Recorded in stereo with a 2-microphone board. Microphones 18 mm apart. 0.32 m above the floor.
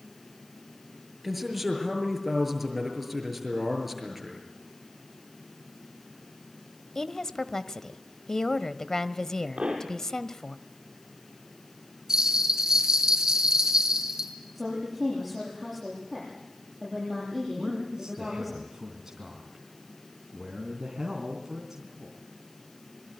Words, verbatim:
Consider, sir, how many thousands of medical students there are in this country. In his perplexity, he ordered the Grand Vizier to be sent for. So it became a sort of household pet, that when not eating, it was always for its God. Where the hell for its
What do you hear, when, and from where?
1.2 s a man speaking: 5° right (ahead or behind), 6.5 m
7.0 s a woman speaking: 30° left (ahead or behind), 1.3 m
9.6 s a pop: 75° right (ahead or behind), 4 m
12.1 s a bell: 35° right (ahead or behind), 6 m
14.6 s a woman speaking: centre (ahead or behind), 10 m
17.6 s a man speaking: 25° right (ahead or behind), 3.5 m